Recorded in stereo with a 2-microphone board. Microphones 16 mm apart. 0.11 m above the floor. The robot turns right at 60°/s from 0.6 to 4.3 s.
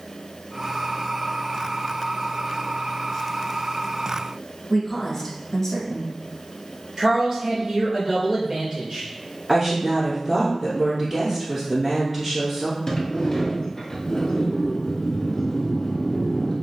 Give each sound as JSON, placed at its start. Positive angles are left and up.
{"t": 4.7, "sound": "a woman speaking", "side_deg": 25, "distance_m": 1.3}
{"t": 7.0, "sound": "a man speaking", "side_deg": -40, "distance_m": 1.8}
{"t": 9.5, "sound": "a woman speaking", "side_deg": -25, "distance_m": 1.2}
{"t": 12.9, "sound": "a sliding door", "side_deg": 40, "distance_m": 1.1}